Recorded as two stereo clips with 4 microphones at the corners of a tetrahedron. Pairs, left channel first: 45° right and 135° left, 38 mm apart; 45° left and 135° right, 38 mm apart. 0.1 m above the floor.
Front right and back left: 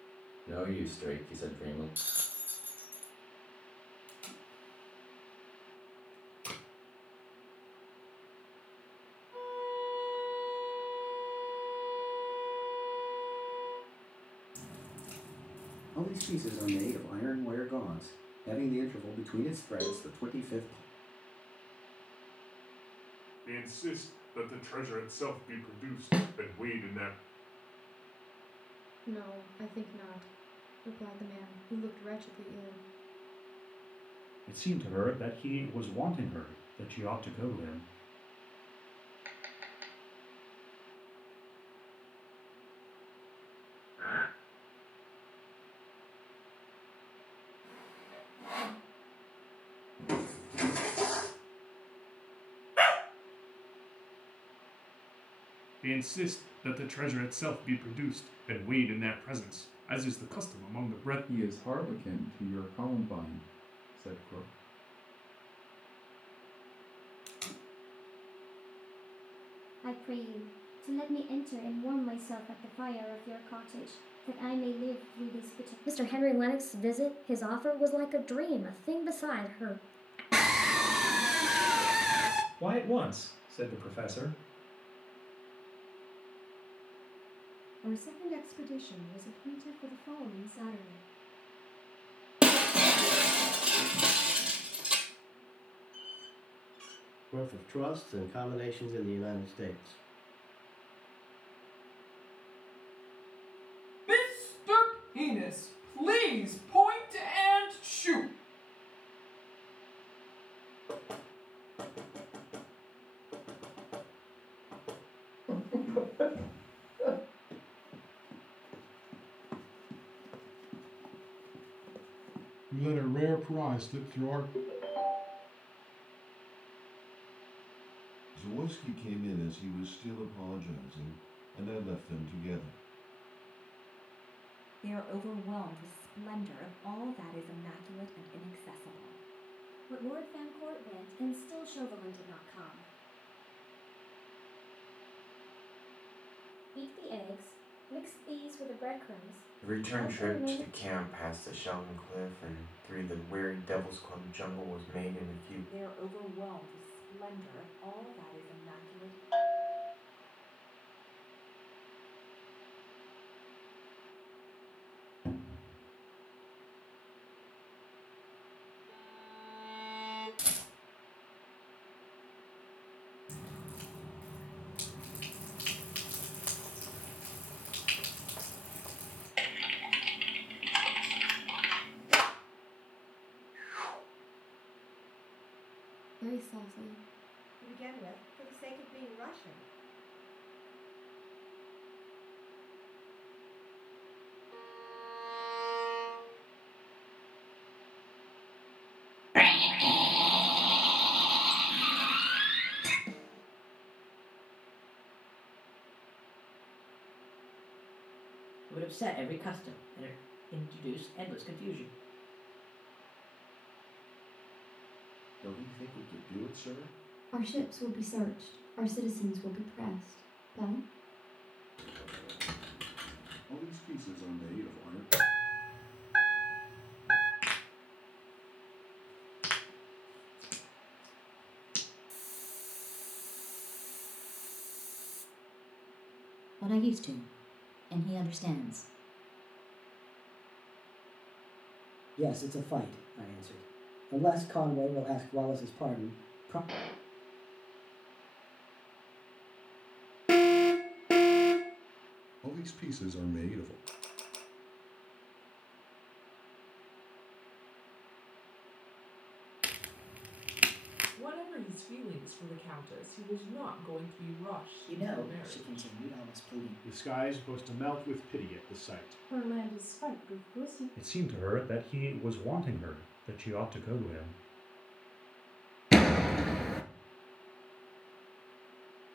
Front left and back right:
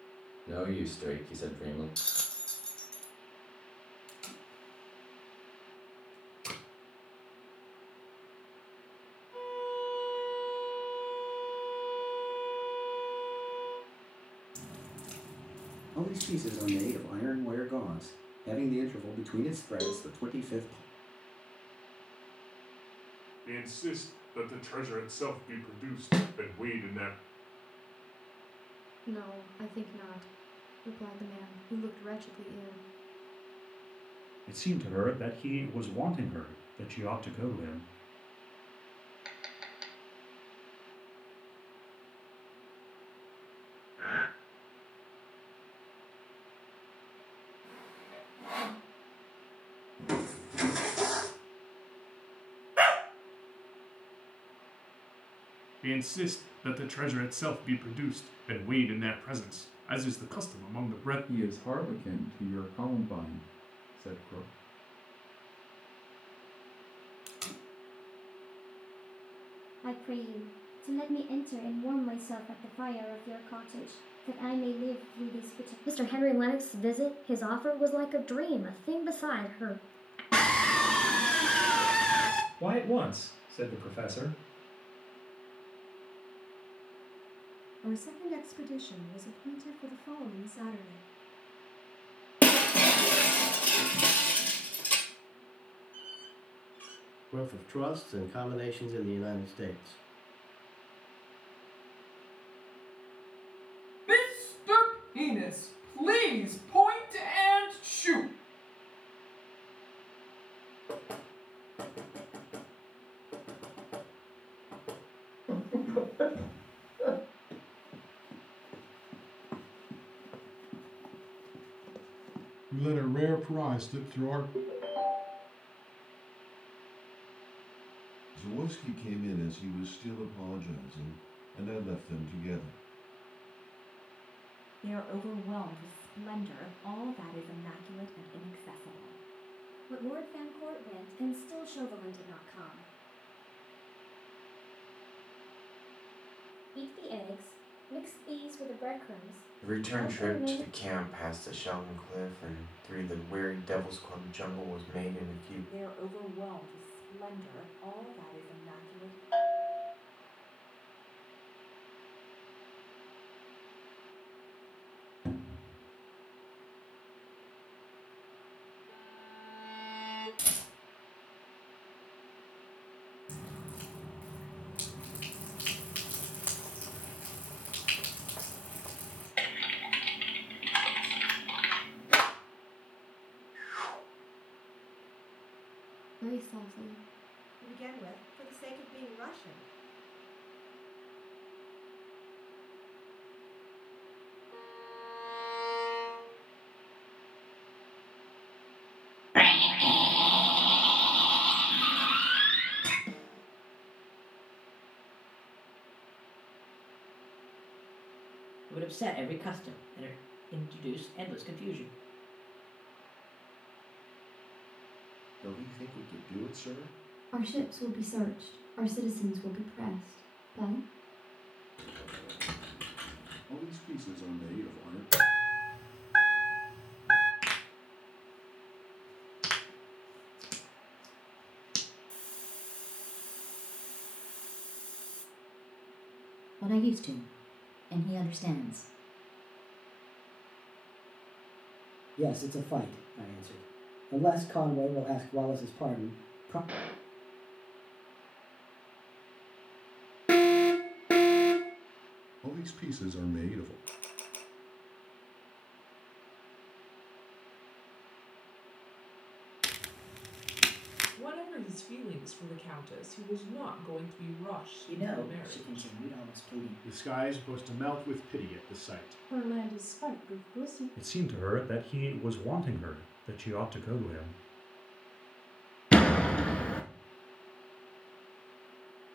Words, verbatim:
No, you strike, he said dreamily. All these pieces are made of iron wire gauze, having the interval between its threads the twenty-fifth. They insist that the treasure itself be produced and weighed in that. No, I think not, replied the man, who looked wretchedly ill. It seemed to her that he was wanting her, that she ought to go to him. They insist that the treasure itself be produced and weighed in their presence, as is the custom among the brethren. He is Harlequin to your Columbine, said Crook. I pray you to let me enter and warm myself at the fire of your cottage, that I may live through this bitter. Mister Henry Lennox's visit, his offer, was like a dream, a thing beside her. Why at once? Said the professor. Our second expedition was appointed for the following Saturday. Growth of trusts and combinations in the United States. Mister Penis, please point and shoot. We let a rare prize slip through our... Zawoski came in as he was still apologizing, and I left them together. They are overwhelmed with splendor of all that is immaculate and inaccessible. But Lord Fancourt went, and still Chauvelin did not come. Eat the eggs, mix these with the breadcrumbs. The return trip to the camp past the Sheldon Cliff and through the weary Devil's Club jungle was made in a few. They are overwhelmed with splendor of all that is immaculate. Very softly. To begin with, for the sake of being Russian. It would upset every custom and introduce endless confusion. Don't you think we could do it, sir? Our ships will be searched. Our citizens will be pressed. But all these pieces are made of iron. What I used to, and he understands. Yes, it's a fight, I answered. Unless Conway will ask Wallace's pardon. Pro- All these pieces are made of... Whatever his feelings for the Countess, he was not going to be rushed. You know, she continued, almost pleading. The skies was to melt with pity at the sight. Her land is fight, good pussy. It seemed to her that he was wanting her, that she ought to go to him.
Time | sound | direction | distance
0.5 | a man speaking | 30° right | 4 m
2.0 | a bell | 110° left | 1.2 m
4.1 | tape being pulled | 20° right | 1.9 m
9.3 | a violin | 90° left | 2 m
14.6 | dripping | 15° right | 3.5 m
15.9 | a man speaking | 50° right | 2.5 m
19.8 | a cowbell | 20° right | 1.4 m
23.4 | a man speaking | 25° right | 3.5 m
26.1 | a snare drum | 160° left | 1.1 m
29.1 | a woman speaking | 150° left | 1.2 m
34.5 | a man speaking | 25° right | 1.9 m
39.2 | tapping | 155° left | 0.7 m
44.0 | breathing | 30° right | 0.6 m
47.6 | sawing | 30° right | 4 m
50.0 | crushing | 55° right | 1.8 m
52.8 | a dog barking | 85° right | 2.5 m
55.8 | a man speaking | 175° left | 1.2 m
61.3 | a man speaking | 25° left | 1.5 m
67.3 | tape being pulled | 65° right | 1.5 m
69.8 | a woman speaking | 30° left | 2.5 m
75.9 | a woman speaking | 30° left | 1.2 m
80.3 | a scream | 60° left | 1.1 m
82.6 | a man speaking | 25° left | 3 m
87.8 | a woman speaking | 20° right | 1.6 m
92.4 | breaking glass | 70° left | 1.4 m
95.9 | a squeak | 15° left | 3 m
97.3 | a man speaking | 45° right | 1.8 m
104.1 | a shout | 10° left | 2.5 m
110.9 | knocking | 10° left | 2.5 m
115.5 | laughter | straight ahead | 1.8 m
117.5 | running footsteps | 5° left | 2.5 m
122.7 | a man speaking | 165° left | 1.2 m
124.5 | a ringtone | 100° right | 2 m
128.3 | a man speaking | 85° left | 2.5 m
134.8 | a woman speaking | 25° left | 1.3 m
139.9 | a woman speaking | 5° right | 2.5 m
146.8 | a woman speaking | 15° right | 4 m
149.6 | a man speaking | 25° right | 4 m
155.7 | a woman speaking | 10° left | 3.5 m
159.3 | a bell | 45° left | 1.6 m
165.2 | a cupboard door | 60° right | 1.0 m
168.9 | a violin | 85° left | 1.1 m
170.4 | a rattle | 65° left | 2.5 m
173.3 | dripping | straight ahead | 3.5 m
179.4 | typing on a keyboard | 60° left | 1.1 m
183.6 | a whoosh | 100° left | 1.3 m
186.2 | a woman speaking | 45° left | 1.3 m
187.6 | a woman speaking | 120° left | 1.7 m
194.5 | a violin | 35° left | 3 m
199.3 | a scream | 40° left | 1.4 m
203.1 | a snare drum | 15° left | 1.0 m
208.7 | a man speaking | 25° right | 3.5 m
215.4 | a man speaking | 35° right | 2.5 m
217.3 | a woman speaking | 80° right | 1.8 m
221.8 | typing on a keyboard | 40° left | 2.5 m
223.5 | a man speaking | 40° right | 3 m
225.1 | a chime | 130° left | 1.2 m
227.4 | a pop | 25° right | 1.7 m
232.1 | a hiss | 45° left | 1.2 m
236.6 | a woman speaking | 45° left | 2 m
242.2 | a man speaking | 20° left | 3 m
246.7 | a gunshot | 145° right | 1.0 m
250.3 | an alarm | 10° left | 1.1 m
252.4 | a man speaking | 100° right | 1.2 m
253.9 | a camera shutter | 20° left | 0.9 m
259.6 | a crack | 120° left | 0.6 m
261.2 | a woman speaking | 110° left | 2 m
264.9 | a man speaking | 40° left | 3 m
266.8 | a man speaking | 70° right | 1.3 m
269.3 | a woman speaking | 15° right | 3.5 m
271.0 | a man speaking | 130° left | 1.1 m
275.9 | a door slam | 30° left | 0.8 m